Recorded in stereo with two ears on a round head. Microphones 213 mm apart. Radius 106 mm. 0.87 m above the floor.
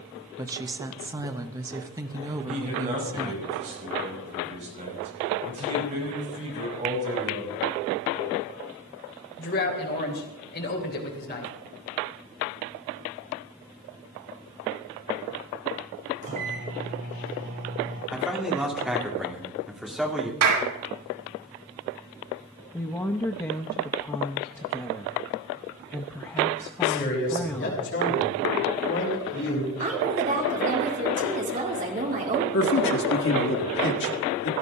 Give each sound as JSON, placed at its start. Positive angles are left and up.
{"t": 0.4, "sound": "a woman speaking", "side_deg": -15, "distance_m": 1.0}
{"t": 2.5, "sound": "a man speaking", "side_deg": -30, "distance_m": 5.0}
{"t": 9.4, "sound": "a man speaking", "side_deg": 45, "distance_m": 3.0}
{"t": 16.2, "sound": "a microwave", "side_deg": -35, "distance_m": 6.0}
{"t": 18.1, "sound": "a man speaking", "side_deg": -5, "distance_m": 2.5}
{"t": 20.4, "sound": "a clap", "side_deg": -75, "distance_m": 2.5}
{"t": 22.7, "sound": "a woman speaking", "side_deg": 15, "distance_m": 0.7}
{"t": 26.8, "sound": "a man speaking", "side_deg": 50, "distance_m": 6.0}
{"t": 29.8, "sound": "a woman speaking", "side_deg": -35, "distance_m": 2.5}
{"t": 32.5, "sound": "a man speaking", "side_deg": 55, "distance_m": 1.5}